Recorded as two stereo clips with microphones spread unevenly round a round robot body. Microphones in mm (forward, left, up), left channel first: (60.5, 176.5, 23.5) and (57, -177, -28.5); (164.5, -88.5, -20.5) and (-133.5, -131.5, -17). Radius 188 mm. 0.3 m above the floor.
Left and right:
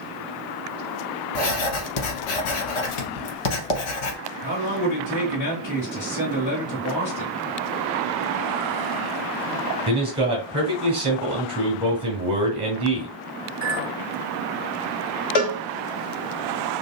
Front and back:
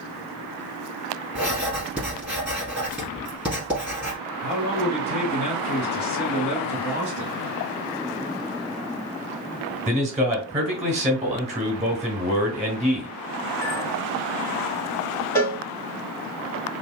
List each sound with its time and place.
1.4 s writing: 100° left, 0.8 m
4.4 s a man speaking: 120° left, 1.7 m
9.9 s a man speaking: 130° right, 1.3 m
13.6 s a clink: 80° left, 2 m
15.3 s a cowbell: 85° left, 0.7 m